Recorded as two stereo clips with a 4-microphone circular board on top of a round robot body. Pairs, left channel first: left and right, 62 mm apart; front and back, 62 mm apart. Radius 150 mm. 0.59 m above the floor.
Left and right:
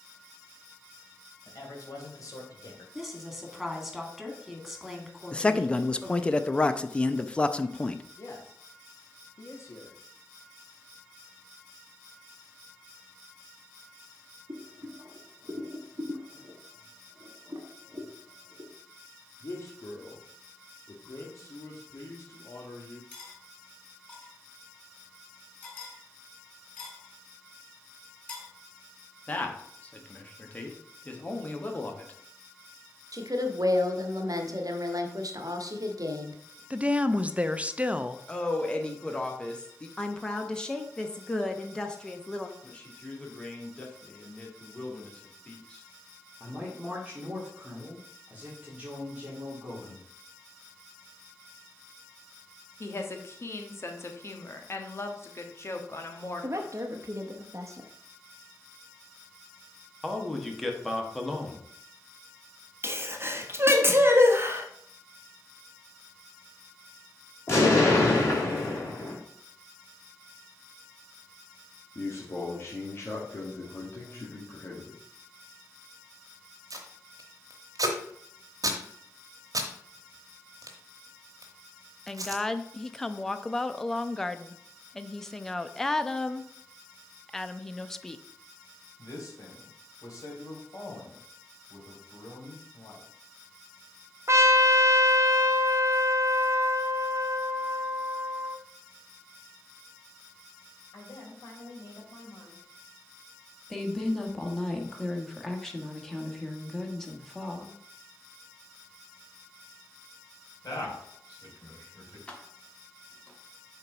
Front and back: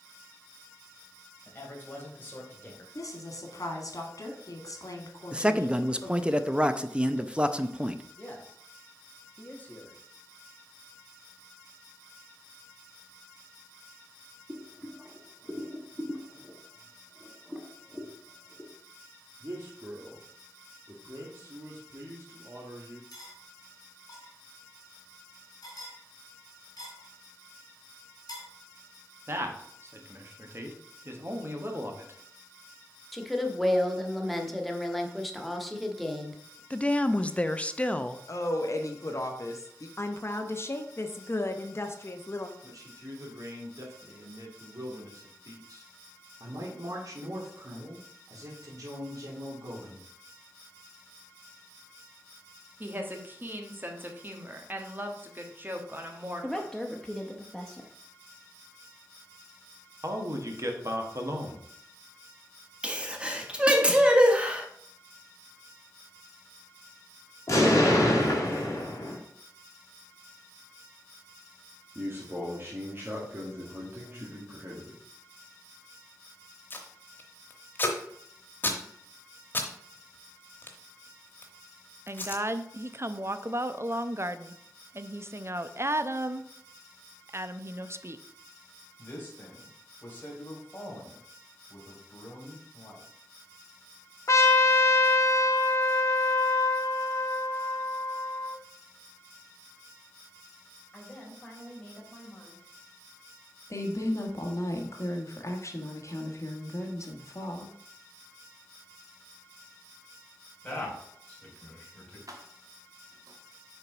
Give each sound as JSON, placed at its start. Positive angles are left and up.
{"t": 1.4, "sound": "a man speaking", "azimuth_deg": 60, "distance_m": 3.5}
{"t": 3.0, "sound": "a woman speaking", "azimuth_deg": -5, "distance_m": 2.0}
{"t": 5.3, "sound": "a man speaking", "azimuth_deg": 130, "distance_m": 0.7}
{"t": 8.2, "sound": "a man speaking", "azimuth_deg": 55, "distance_m": 1.6}
{"t": 14.5, "sound": "boiling", "azimuth_deg": -105, "distance_m": 1.9}
{"t": 19.4, "sound": "a man speaking", "azimuth_deg": 130, "distance_m": 1.5}
{"t": 23.1, "sound": "cutlery clinking", "azimuth_deg": 20, "distance_m": 3.5}
{"t": 29.3, "sound": "a man speaking", "azimuth_deg": 145, "distance_m": 1.5}
{"t": 33.1, "sound": "a woman speaking", "azimuth_deg": -90, "distance_m": 1.2}
{"t": 36.7, "sound": "a woman speaking", "azimuth_deg": -45, "distance_m": 0.7}
{"t": 38.3, "sound": "a woman speaking", "azimuth_deg": 20, "distance_m": 1.2}
{"t": 40.0, "sound": "a woman speaking", "azimuth_deg": 15, "distance_m": 1.0}
{"t": 42.6, "sound": "a man speaking", "azimuth_deg": 160, "distance_m": 2.5}
{"t": 46.4, "sound": "a man speaking", "azimuth_deg": -155, "distance_m": 1.9}
{"t": 52.8, "sound": "a woman speaking", "azimuth_deg": 125, "distance_m": 1.4}
{"t": 56.4, "sound": "a woman speaking", "azimuth_deg": -85, "distance_m": 0.9}
{"t": 60.0, "sound": "a man speaking", "azimuth_deg": 180, "distance_m": 1.6}
{"t": 62.8, "sound": "a sneeze", "azimuth_deg": -115, "distance_m": 1.5}
{"t": 67.5, "sound": "an explosion", "azimuth_deg": 40, "distance_m": 3.5}
{"t": 72.0, "sound": "a man speaking", "azimuth_deg": 135, "distance_m": 2.0}
{"t": 76.7, "sound": "tape being pulled", "azimuth_deg": -60, "distance_m": 0.8}
{"t": 82.1, "sound": "a woman speaking", "azimuth_deg": 170, "distance_m": 0.7}
{"t": 89.0, "sound": "a man speaking", "azimuth_deg": 60, "distance_m": 3.0}
{"t": 94.3, "sound": "a trumpet", "azimuth_deg": -45, "distance_m": 0.5}
{"t": 100.9, "sound": "a woman speaking", "azimuth_deg": 80, "distance_m": 4.0}
{"t": 103.7, "sound": "a woman speaking", "azimuth_deg": 5, "distance_m": 1.5}
{"t": 110.6, "sound": "a man speaking", "azimuth_deg": 70, "distance_m": 4.0}
{"t": 112.3, "sound": "keys jangling", "azimuth_deg": 160, "distance_m": 1.5}